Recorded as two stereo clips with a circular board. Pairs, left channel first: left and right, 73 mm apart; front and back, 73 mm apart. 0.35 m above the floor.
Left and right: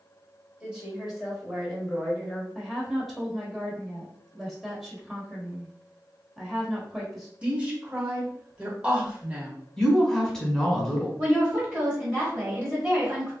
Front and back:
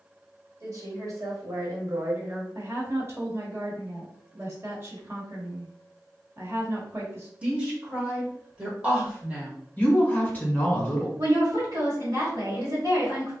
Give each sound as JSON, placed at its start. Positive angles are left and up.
{"t": 0.6, "sound": "a woman speaking", "azimuth_deg": -165, "distance_m": 2.0}
{"t": 2.5, "sound": "a woman speaking", "azimuth_deg": 180, "distance_m": 1.6}
{"t": 7.4, "sound": "a woman speaking", "azimuth_deg": -140, "distance_m": 0.9}
{"t": 9.8, "sound": "a woman speaking", "azimuth_deg": 20, "distance_m": 1.2}
{"t": 11.2, "sound": "a woman speaking", "azimuth_deg": -160, "distance_m": 1.8}